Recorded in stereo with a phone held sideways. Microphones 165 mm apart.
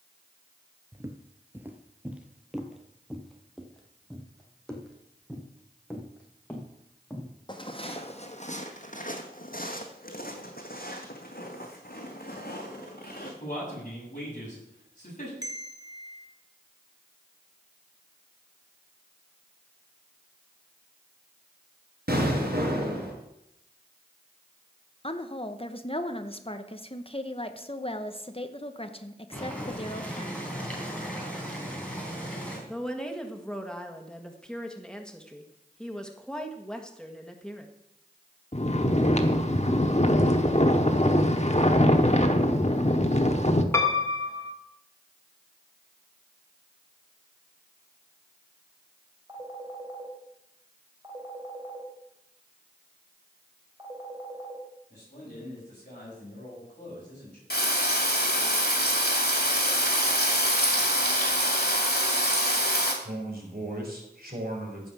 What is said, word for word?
Who ought to be getting wages sufficient. On the whole, there was no one on the Spartacus whom Katie liked so well as sedate little Gretchen, except for dear old Henry. Though a native of Rhode Island and of Puritan ancestry, he was quite Western in appearance. Miss Linden is disguised in your old clothes, isn't she? Someone's voice, shorn of its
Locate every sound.
0.9 s footsteps: 20° right (ahead or behind), 1.0 m; by 7.3 s 5° left (ahead or behind), 4 m
7.5 s footsteps: 30° left (ahead or behind), 1.6 m; by 13.3 s 60° left (ahead or behind), 4 m
13.4 s a man speaking: 50° left (ahead or behind), 7 m
15.4 s a bell: 25° right (ahead or behind), 1.8 m
22.1 s an explosion: 75° right (ahead or behind), 3.5 m
25.0 s a woman speaking: 35° left (ahead or behind), 0.9 m
29.3 s boiling: 5° left (ahead or behind), 3 m
32.7 s a woman speaking: 5° left (ahead or behind), 1.5 m
38.5 s snoring: 40° left (ahead or behind), 1.0 m
43.7 s a piano: 15° left (ahead or behind), 1.7 m
49.3 s a phone ringing: 30° right (ahead or behind), 4 m
54.9 s a man speaking: 55° left (ahead or behind), 6 m
57.5 s frying: 75° left (ahead or behind), 2.5 m
63.0 s a man speaking: 70° right (ahead or behind), 4.5 m